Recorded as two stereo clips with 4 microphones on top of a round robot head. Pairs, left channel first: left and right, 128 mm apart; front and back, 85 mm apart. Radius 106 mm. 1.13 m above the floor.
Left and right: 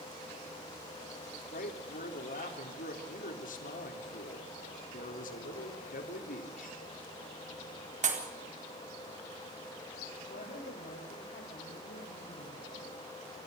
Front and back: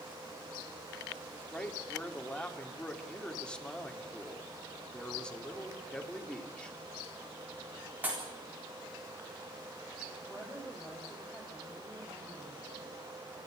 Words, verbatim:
Right where the Laughing Brook entered the Smiling Pool, there was a little pebbly beach.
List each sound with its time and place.
1.5 s a man speaking: 75° left, 3.5 m
8.0 s a pop: 105° right, 4 m
10.2 s a woman speaking: 90° left, 4.5 m